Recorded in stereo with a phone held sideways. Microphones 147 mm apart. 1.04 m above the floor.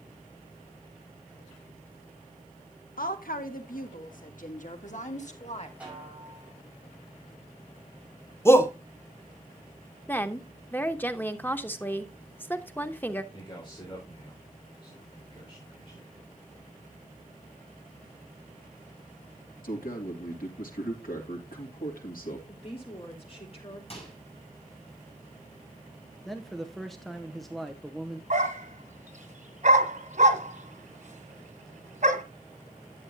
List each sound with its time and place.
3.0 s a woman speaking: 70° left (ahead or behind), 1.3 m; by 5.8 s 50° left (ahead or behind), 2 m
5.8 s a snare drum: 10° right (ahead or behind), 6 m
8.4 s a shout: 15° left (ahead or behind), 1.0 m
10.1 s a woman speaking: 15° left (ahead or behind), 0.9 m
13.3 s a man speaking: 35° left (ahead or behind), 4 m
19.6 s a man speaking: 75° left (ahead or behind), 2.5 m
22.5 s a woman speaking: 40° left (ahead or behind), 4 m
23.9 s a microwave: 40° left (ahead or behind), 6 m
26.2 s a man speaking: centre (ahead or behind), 0.8 m
28.3 s a dog barking: 60° right (ahead or behind), 1.9 m